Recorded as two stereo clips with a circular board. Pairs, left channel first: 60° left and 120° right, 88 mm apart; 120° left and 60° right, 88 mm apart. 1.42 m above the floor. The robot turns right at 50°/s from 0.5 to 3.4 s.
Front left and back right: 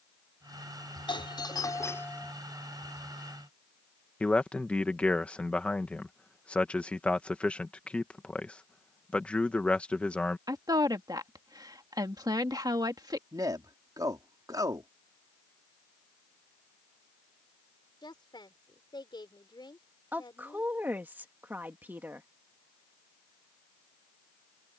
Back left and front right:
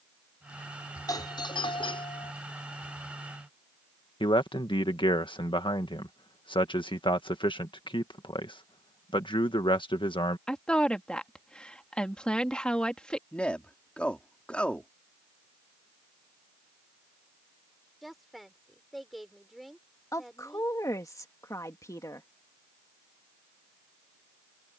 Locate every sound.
1.1 s a doorbell: 75° left; by 2.3 s 140° left
4.2 s a man speaking: 135° left
10.5 s a woman speaking: 160° right
13.3 s a man speaking: 165° right
18.0 s a woman speaking: 30° left
20.1 s a woman speaking: 170° left